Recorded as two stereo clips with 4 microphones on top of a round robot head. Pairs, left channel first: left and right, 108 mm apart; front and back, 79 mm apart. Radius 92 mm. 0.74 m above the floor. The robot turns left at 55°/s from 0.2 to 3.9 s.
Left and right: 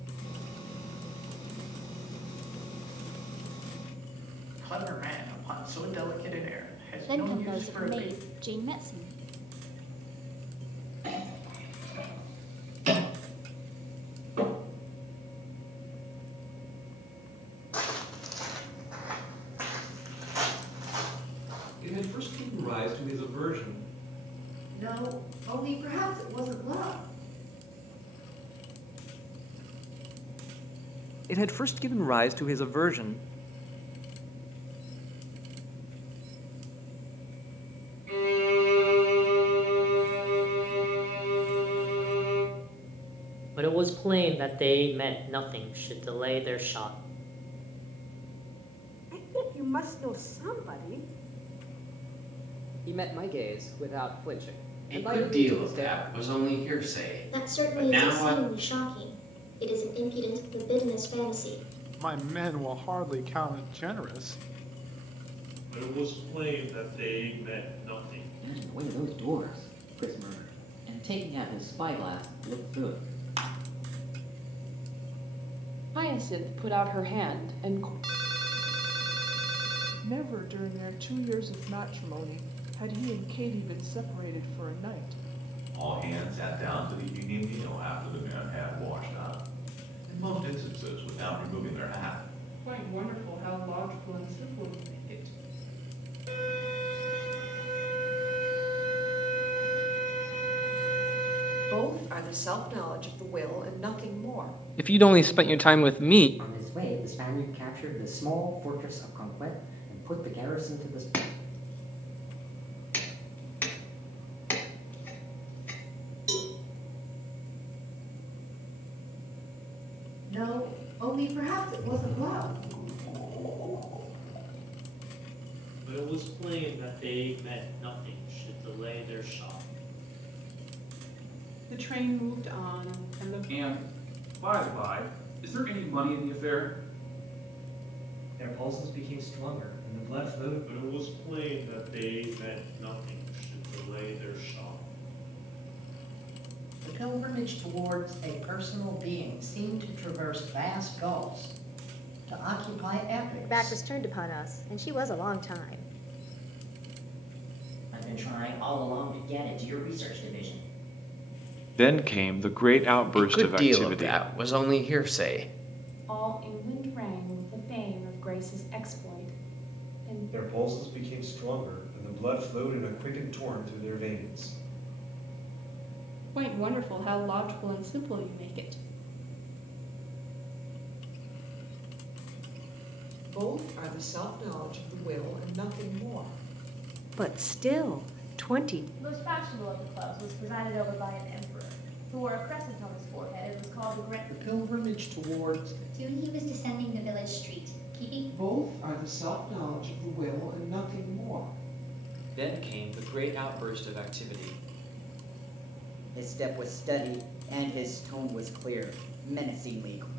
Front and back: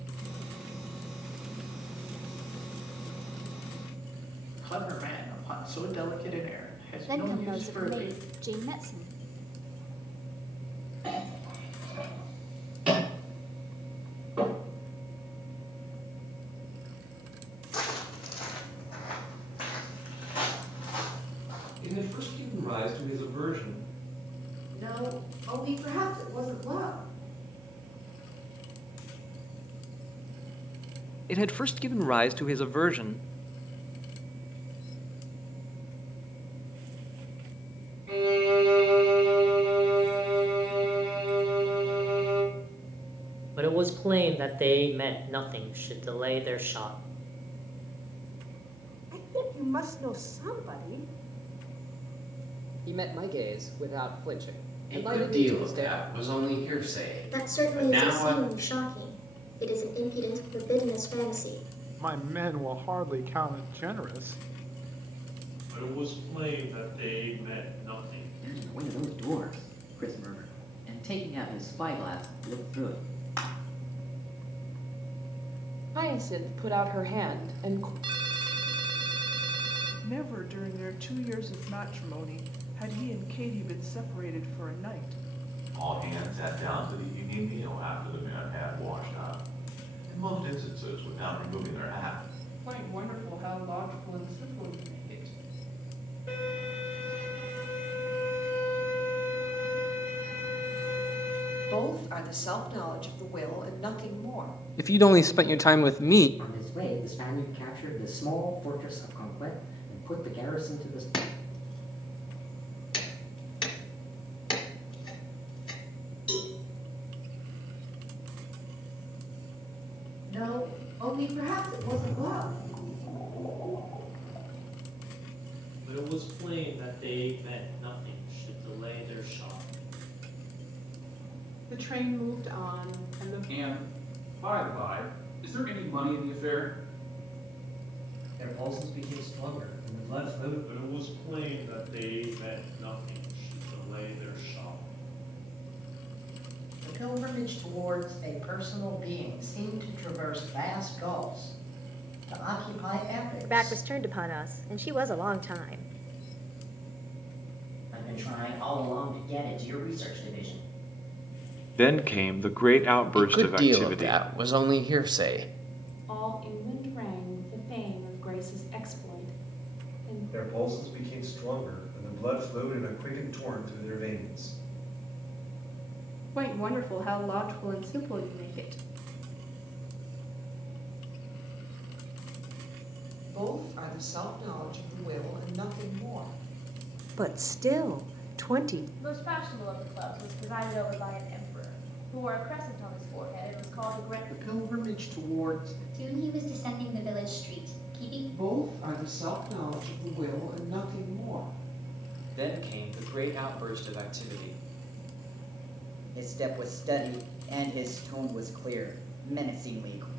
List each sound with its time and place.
4.5 s a man speaking: 20° right, 5.5 m
7.1 s a woman speaking: 130° right, 0.9 m
11.0 s a clink: 100° right, 6.5 m
17.7 s footsteps: 15° left, 2.5 m; by 21.7 s 35° right, 4.5 m
21.8 s a man speaking: 120° right, 6.5 m
24.7 s a woman speaking: 105° right, 6.5 m
31.3 s a man speaking: 55° left, 0.5 m
38.1 s a violin: 100° right, 6.5 m
43.6 s a man speaking: 145° right, 1.0 m
49.1 s a woman speaking: 145° right, 1.2 m
52.9 s a man speaking: 160° right, 0.7 m
54.9 s a man speaking: 110° right, 6 m
57.3 s a woman speaking: 45° left, 3.5 m
62.0 s a man speaking: 165° right, 0.7 m
65.7 s a man speaking: 100° right, 8 m
68.4 s a man speaking: 70° right, 1.6 m
73.4 s crushing: 65° right, 2.5 m
76.0 s a woman speaking: 135° right, 1.1 m
78.0 s a ringtone: 145° right, 1.7 m
80.0 s a woman speaking: 70° right, 1.3 m
85.7 s a man speaking: 105° right, 7.5 m
92.7 s a woman speaking: 95° right, 4.5 m
96.3 s a violin: 40° right, 5 m
101.6 s a woman speaking: 10° right, 3 m
104.8 s a man speaking: 15° left, 0.6 m
106.4 s a man speaking: 20° right, 2.5 m
111.1 s chopping: 15° left, 2.0 m
116.3 s a cowbell: 30° right, 2.5 m
120.3 s a woman speaking: 95° right, 6.5 m
121.8 s a splash: 40° left, 2 m
125.8 s a man speaking: 115° right, 7 m
131.7 s a woman speaking: 110° right, 2.5 m
133.5 s a man speaking: 100° right, 7 m
138.4 s a man speaking: 120° right, 7.5 m
140.7 s a man speaking: 110° right, 8 m
146.8 s a woman speaking: 70° right, 5 m
153.4 s a woman speaking: 135° left, 0.5 m
157.9 s a man speaking: 90° right, 4.5 m
161.8 s a man speaking: 25° left, 0.7 m
163.2 s a man speaking: 175° right, 0.7 m
166.1 s a woman speaking: 5° left, 4 m
170.3 s a man speaking: 65° right, 5 m
176.3 s a woman speaking: 65° right, 1.9 m
183.3 s a woman speaking: 130° right, 2.5 m
187.2 s a woman speaking: 165° right, 0.7 m
189.0 s a woman speaking: 20° right, 5 m
194.3 s a woman speaking: 80° right, 1.8 m
195.9 s a woman speaking: 95° right, 3.5 m
198.3 s a woman speaking: 145° right, 6 m
202.3 s a man speaking: 130° right, 2 m
206.2 s a man speaking: 145° right, 1.2 m